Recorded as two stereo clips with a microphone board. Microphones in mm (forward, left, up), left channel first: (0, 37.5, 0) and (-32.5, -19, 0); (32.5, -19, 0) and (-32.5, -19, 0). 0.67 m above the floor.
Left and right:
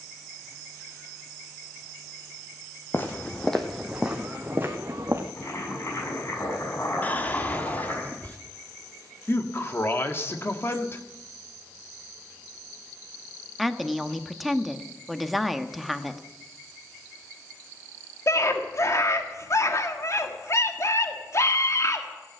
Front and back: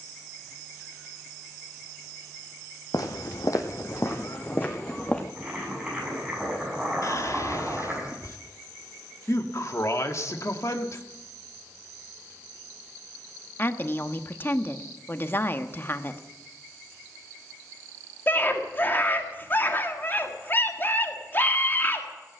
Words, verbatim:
You cry, sycophant? Anthony only pretended or desired to have it.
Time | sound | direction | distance
2.9 | footsteps | 5° left | 1.8 m
5.4 | boiling | 105° left | 6.5 m
7.0 | whispering | straight ahead | 1.8 m
9.3 | a man speaking | 20° left | 1.5 m
13.6 | a woman speaking | 35° right | 1.0 m
18.3 | a scream | 45° left | 1.6 m